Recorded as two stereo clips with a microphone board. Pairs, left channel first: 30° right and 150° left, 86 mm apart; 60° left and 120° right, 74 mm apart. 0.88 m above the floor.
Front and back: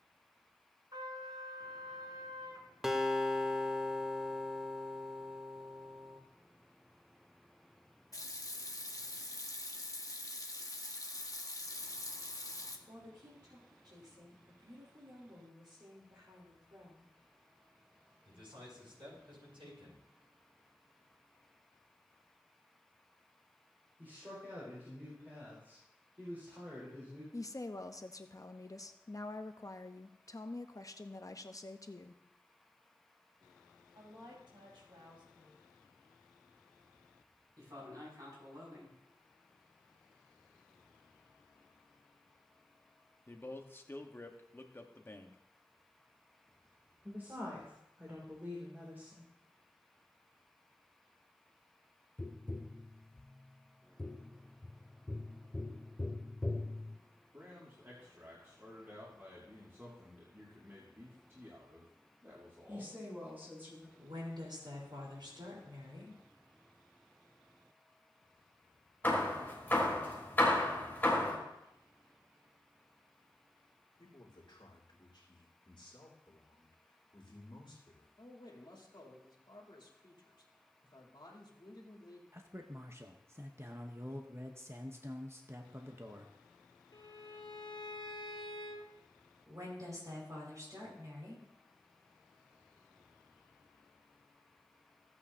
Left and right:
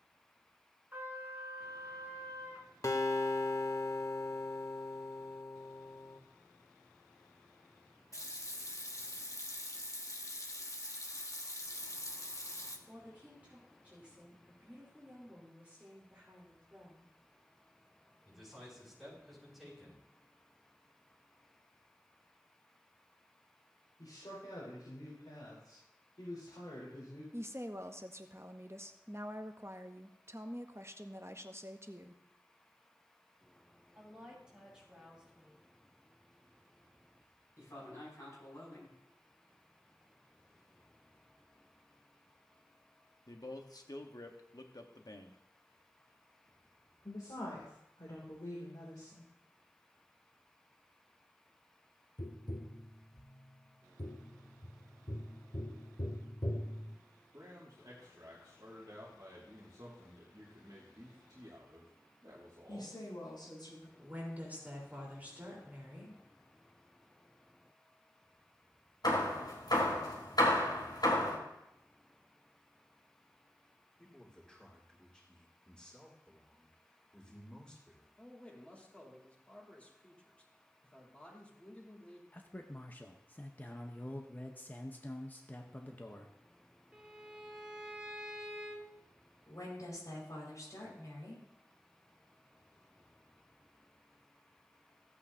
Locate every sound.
0.9 s a trumpet: 175° left, 2 m
2.8 s a guitar: 65° left, 0.7 m
8.1 s a running tap: 15° left, 0.9 m
12.9 s a woman speaking: 170° left, 3 m
18.2 s a man speaking: 145° left, 6 m
24.0 s a man speaking: 80° left, 4 m
27.3 s a woman speaking: 75° right, 0.7 m
34.0 s a woman speaking: 160° left, 6 m
37.6 s a man speaking: 105° left, 6 m
43.3 s a man speaking: 30° left, 1.1 m
47.0 s a woman speaking: 85° left, 2.5 m
52.2 s tapping: 45° left, 1.0 m
57.3 s a man speaking: 150° right, 2.0 m
62.7 s a woman speaking: 80° left, 5.5 m
64.0 s a woman speaking: 170° left, 3.5 m
69.0 s hammering: 40° left, 3 m
74.0 s a man speaking: 20° right, 2.5 m
78.2 s a man speaking: 15° right, 2.5 m
82.3 s a man speaking: 110° left, 0.7 m
86.9 s a violin: 45° right, 1.1 m
89.5 s a woman speaking: 100° left, 4.5 m